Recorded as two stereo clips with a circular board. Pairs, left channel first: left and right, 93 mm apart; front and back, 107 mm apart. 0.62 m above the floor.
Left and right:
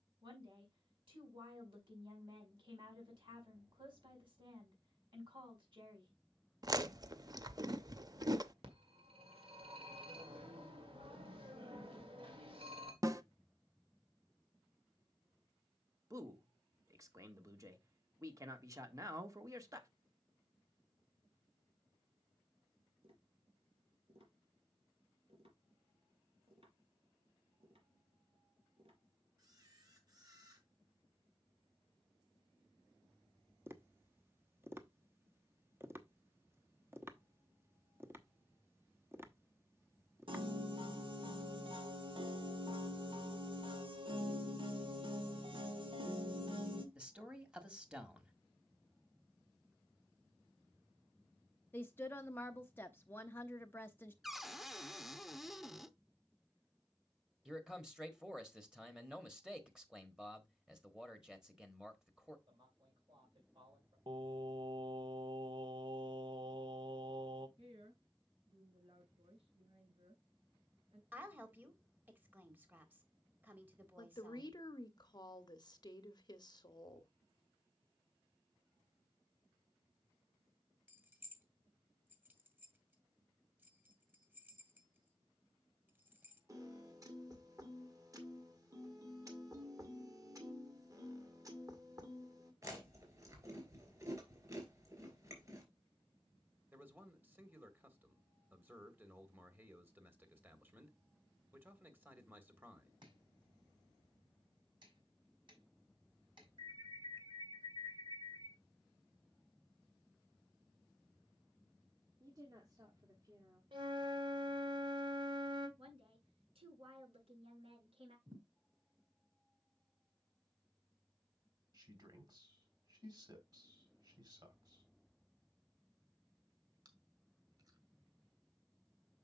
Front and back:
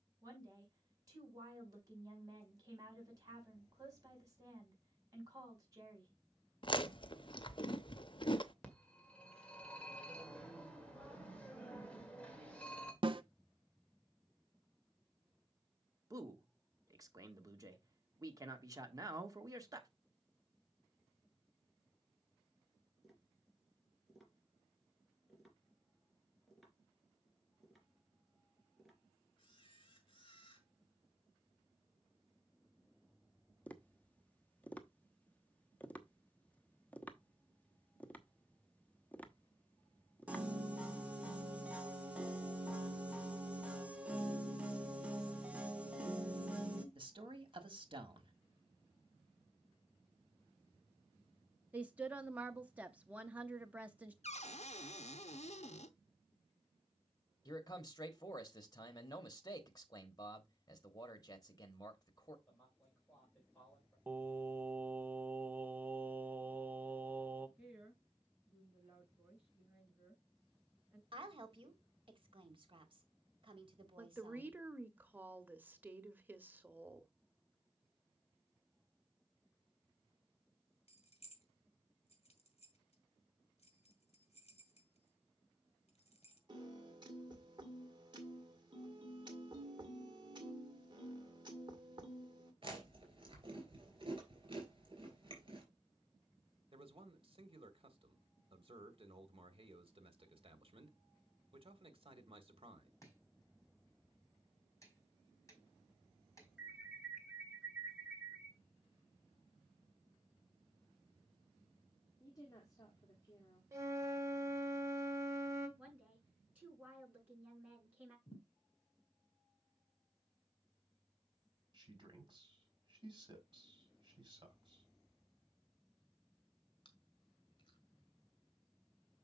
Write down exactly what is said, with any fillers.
One day two wild looking young men came out of a tavern close by the stand and called Jerry. "Boo!" exclaimed the Blue Jay. "We cannot be shot now, for we are stuck." The Story of a Stone. They stood on the marble steps, one hundred abreast, and "Here it comes straight for us this time, and no mistake," exclaimed Bob, as the water jets again marked the court. The muffling cloth had fallen from "Here," boomed a loud voice behind her. And "I'll help you," exclaimed Scraps, coming to the boy's side. Let the reader recall the state of his soul. There was one singular custom observed in old Marheyo's domestic establishment, which often excited my surprise. We did not stop for the funeral. One day, two wild-looking young men came out. She drinks, she sips, she sucks.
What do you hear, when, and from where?
0.2 s a woman speaking: 120° right, 5.5 m
6.6 s chewing: 40° right, 0.6 m
8.6 s a phone ringing: 80° right, 1.8 m
13.0 s a snare drum: 140° right, 0.6 m
16.1 s a man speaking: 135° right, 1.4 m
23.0 s tapping: 90° right, 3.5 m
29.4 s a camera shutter: 40° right, 3.5 m
33.7 s tapping: 60° right, 1.0 m
40.3 s a piano: 100° right, 1.4 m
47.0 s a man speaking: 165° right, 1.7 m
51.7 s a woman speaking: 120° left, 0.7 m
54.2 s a cupboard door: 5° right, 0.6 m
57.5 s a man speaking: 10° right, 1.4 m
62.5 s a man speaking: 75° right, 3 m
64.1 s singing: 110° right, 0.7 m
67.6 s a woman speaking: 100° right, 6 m
71.1 s a woman speaking: 155° right, 1.7 m
74.0 s a woman speaking: 110° left, 1.0 m
80.9 s keys jangling: 20° right, 1.5 m
86.5 s a piano: 140° right, 1.9 m
92.6 s chewing: 145° right, 3.5 m
96.7 s a man speaking: 155° right, 1.7 m
103.0 s chopping: 60° right, 4.5 m
106.6 s an alarm: 100° right, 1.9 m
112.2 s a woman speaking: 50° right, 1.6 m
113.7 s a flute: 120° right, 1.5 m
115.8 s a woman speaking: 105° right, 6 m
118.3 s a thud: 35° right, 3 m
121.7 s a man speaking: 135° right, 3.5 m
126.8 s chewing: 40° right, 1.9 m